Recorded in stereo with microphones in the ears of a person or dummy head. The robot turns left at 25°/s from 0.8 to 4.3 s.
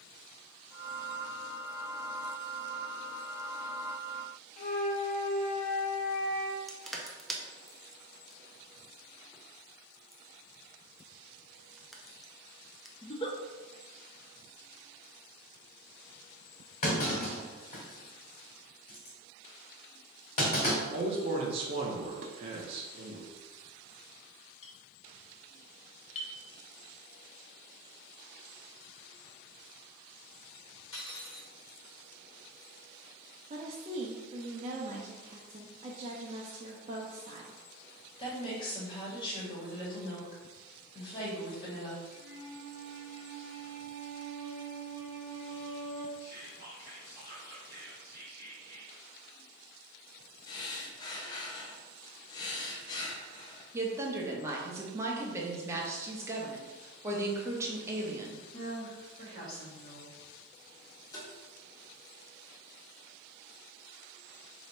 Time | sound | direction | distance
4.6 | a flute | 50° left (ahead or behind) | 0.6 m
6.7 | crushing | 5° right (ahead or behind) | 0.5 m
13.0 | a giggle | 25° left (ahead or behind) | 0.6 m
16.8 | a clunk | 40° left (ahead or behind) | 1.3 m
20.9 | a man speaking | 35° right (ahead or behind) | 0.5 m
22.2 | dishes clattering | 85° right | 0.6 m
24.6 | a clink | 30° left (ahead or behind) | 0.8 m
30.9 | cutlery clinking | 35° left (ahead or behind) | 1.1 m
33.5 | a woman speaking | 40° right (ahead or behind) | 0.7 m
38.2 | a woman speaking | 25° left (ahead or behind) | 1.9 m
42.1 | a flute | 60° right (ahead or behind) | 0.6 m
46.2 | whispering | 15° right (ahead or behind) | 1.5 m
50.5 | breathing | 20° left (ahead or behind) | 0.5 m
53.7 | a woman speaking | 20° right (ahead or behind) | 0.8 m
58.5 | a woman speaking | 40° left (ahead or behind) | 1.7 m
61.1 | tapping | 15° left (ahead or behind) | 1.6 m